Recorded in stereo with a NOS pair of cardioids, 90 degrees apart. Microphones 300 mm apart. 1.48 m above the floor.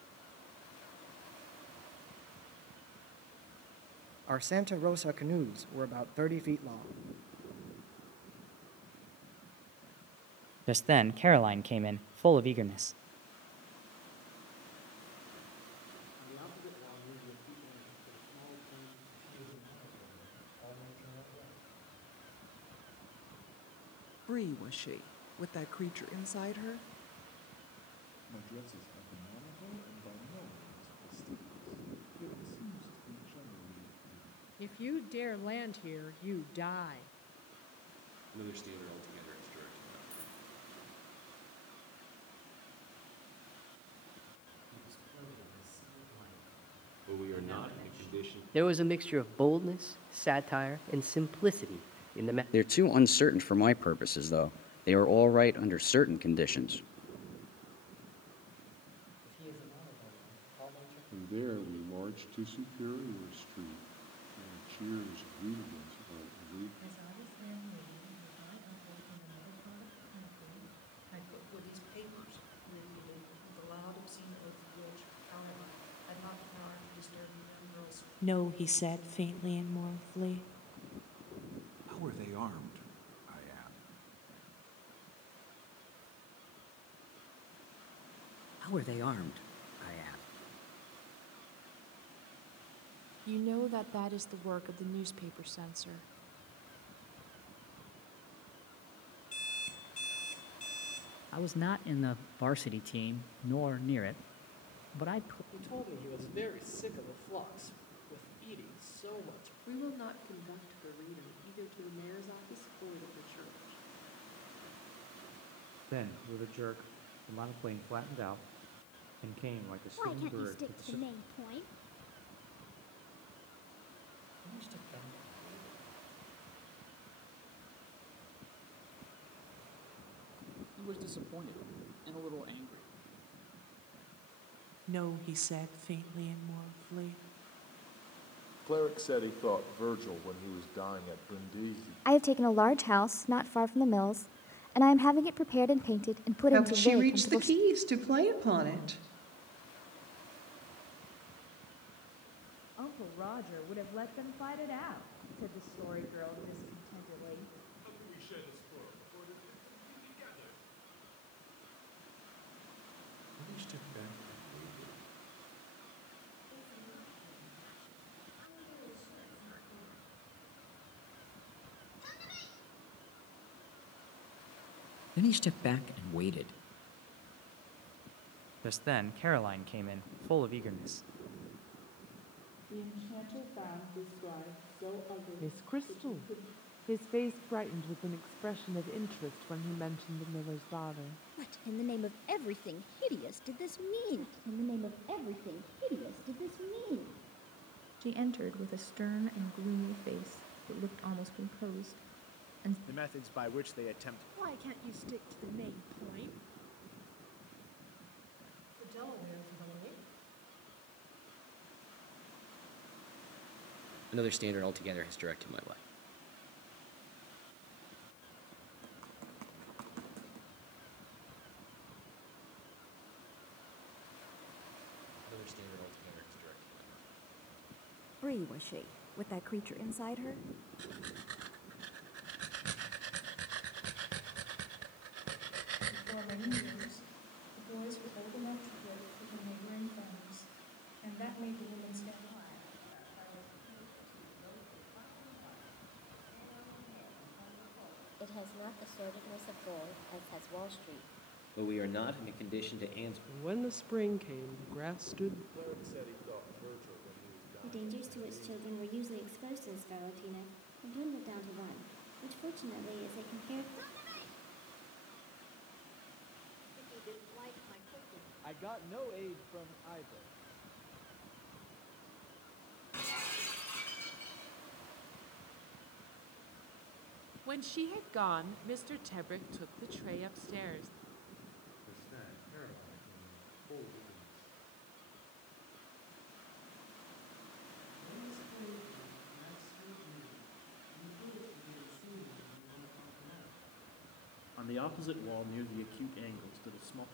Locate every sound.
4.3 s a man speaking: 35° right, 1.0 m
10.7 s a man speaking: 25° right, 0.6 m
16.2 s a man speaking: 60° left, 3.5 m
19.1 s a man speaking: 30° left, 9 m
24.3 s a woman speaking: 45° left, 0.9 m
28.3 s a man speaking: 25° left, 3.5 m
34.6 s a woman speaking: 35° left, 1.1 m
38.3 s a man speaking: 40° right, 4.5 m
40.1 s a dropped coin: 10° right, 3 m
44.7 s a man speaking: 50° right, 7 m
47.1 s a man speaking: 70° right, 3.5 m
48.5 s a man speaking: 5° right, 1.1 m
52.5 s a man speaking: 30° left, 0.5 m
59.2 s a man speaking: 20° left, 9 m
61.1 s a man speaking: 20° right, 3 m
66.8 s a woman speaking: 40° right, 7 m
71.3 s a woman speaking: 55° left, 5.5 m
78.2 s a woman speaking: 20° left, 1.6 m
81.9 s a man speaking: 65° right, 1.9 m
88.6 s a man speaking: 40° left, 1.0 m
93.3 s a woman speaking: 65° right, 1.3 m
99.3 s an alarm clock: 25° left, 5 m
101.3 s a man speaking: 40° left, 0.7 m
105.5 s a man speaking: 25° left, 4 m
109.7 s a woman speaking: 45° left, 3.5 m
115.9 s a man speaking: 65° right, 1.5 m
120.0 s a woman speaking: 65° left, 0.9 m
124.4 s a man speaking: 20° right, 5 m
130.8 s a man speaking: 15° right, 1.7 m
134.9 s a woman speaking: 65° right, 2.0 m
138.7 s a man speaking: 15° left, 2.5 m
142.1 s a woman speaking: 10° left, 0.7 m
146.5 s a woman speaking: 35° right, 4 m
152.8 s a woman speaking: 70° left, 2 m
157.8 s a man speaking: 60° left, 5 m
163.4 s a man speaking: 55° right, 6 m
166.5 s a woman speaking: 50° left, 9.5 m
172.0 s a woman speaking: 60° left, 10 m
175.2 s a man speaking: 55° left, 1.0 m
178.6 s a man speaking: 60° right, 0.8 m
182.7 s a woman speaking: 20° left, 4.5 m
185.4 s a woman speaking: 5° left, 0.8 m
191.4 s a woman speaking: 30° left, 0.6 m
194.2 s a woman speaking: 20° right, 2.5 m
198.0 s a woman speaking: 40° right, 2 m
202.9 s a man speaking: 55° left, 0.8 m
204.4 s a woman speaking: 40° right, 1.7 m
208.8 s a woman speaking: 60° right, 6 m
214.1 s a man speaking: 35° right, 1.1 m
218.8 s running footsteps: 65° right, 6 m
225.3 s a man speaking: 55° right, 5.5 m
228.2 s a woman speaking: 5° left, 0.9 m
230.8 s breathing: 50° right, 1.7 m
235.9 s a woman speaking: 30° left, 8.5 m
242.3 s a woman speaking: 65° left, 8 m
248.2 s a woman speaking: 15° left, 3.5 m
251.6 s a man speaking: 30° left, 3 m
253.3 s a woman speaking: 5° right, 1.4 m
255.5 s a man speaking: 25° right, 5 m
257.6 s a woman speaking: 25° right, 4 m
263.7 s a woman speaking: 5° right, 4 m
266.8 s a woman speaking: straight ahead, 6 m
268.4 s a man speaking: straight ahead, 1.4 m
272.9 s breaking glass: 10° left, 8 m
277.5 s a woman speaking: 45° right, 1.5 m
281.9 s a man speaking: 45° left, 5.5 m
287.9 s a woman speaking: 60° left, 10 m
294.6 s a man speaking: 45° left, 3 m